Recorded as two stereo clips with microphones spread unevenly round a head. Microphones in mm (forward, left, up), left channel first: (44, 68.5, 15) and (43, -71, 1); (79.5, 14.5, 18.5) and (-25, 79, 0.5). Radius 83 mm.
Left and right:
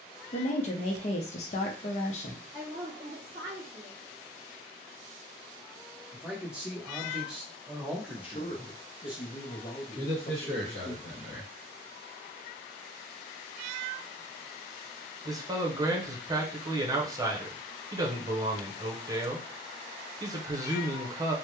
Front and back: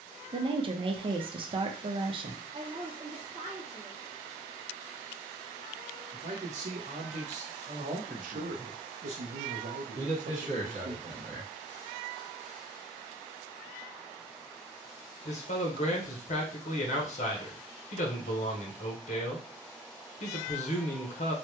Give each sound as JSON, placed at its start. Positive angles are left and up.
{"t": 0.3, "sound": "a woman speaking", "azimuth_deg": 130, "distance_m": 0.7}
{"t": 2.5, "sound": "a woman speaking", "azimuth_deg": -155, "distance_m": 0.7}
{"t": 6.1, "sound": "a man speaking", "azimuth_deg": -175, "distance_m": 0.8}
{"t": 8.2, "sound": "a man speaking", "azimuth_deg": 150, "distance_m": 0.5}
{"t": 10.0, "sound": "a man speaking", "azimuth_deg": 145, "distance_m": 1.3}
{"t": 15.2, "sound": "a man speaking", "azimuth_deg": -40, "distance_m": 0.9}